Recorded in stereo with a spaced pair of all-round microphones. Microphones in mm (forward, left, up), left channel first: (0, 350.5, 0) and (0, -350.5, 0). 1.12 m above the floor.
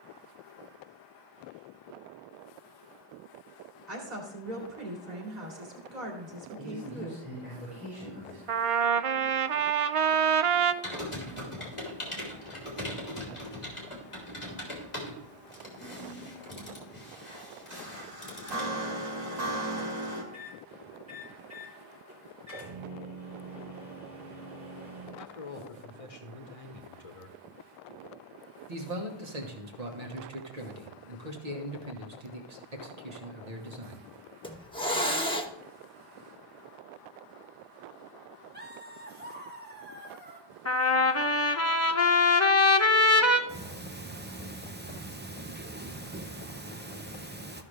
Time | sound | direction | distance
3.9 | a woman speaking | 70° right (ahead or behind) | 2.5 m
6.6 | a man speaking | 20° left (ahead or behind) | 5 m
8.5 | a trumpet | 55° right (ahead or behind) | 0.6 m
10.8 | typing on a keyboard | 45° left (ahead or behind) | 2.5 m
17.7 | a chime | 70° right (ahead or behind) | 3 m
20.3 | a microwave | 25° right (ahead or behind) | 3.5 m
25.2 | a man speaking | 55° left (ahead or behind) | 0.8 m
28.7 | a man speaking | 65° right (ahead or behind) | 1.4 m
34.4 | a hiss | 10° left (ahead or behind) | 0.9 m
38.5 | laughter | 15° right (ahead or behind) | 1.5 m
40.6 | a trumpet | 25° left (ahead or behind) | 0.7 m
43.5 | ticking | 15° right (ahead or behind) | 0.7 m